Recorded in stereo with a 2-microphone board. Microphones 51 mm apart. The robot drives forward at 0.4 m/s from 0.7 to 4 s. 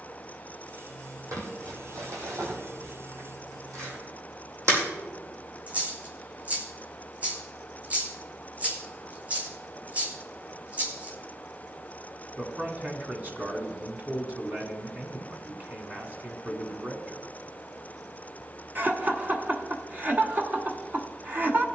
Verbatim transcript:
The front entrance guard had been told to let in anyone who came asking for the director.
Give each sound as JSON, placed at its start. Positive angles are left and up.
{"t": 1.3, "sound": "crumpling", "side_deg": -80, "distance_m": 3.0}
{"t": 5.7, "sound": "a dropped coin", "side_deg": -25, "distance_m": 2.0}
{"t": 12.4, "sound": "a man speaking", "side_deg": -35, "distance_m": 1.7}
{"t": 18.8, "sound": "laughter", "side_deg": -35, "distance_m": 1.3}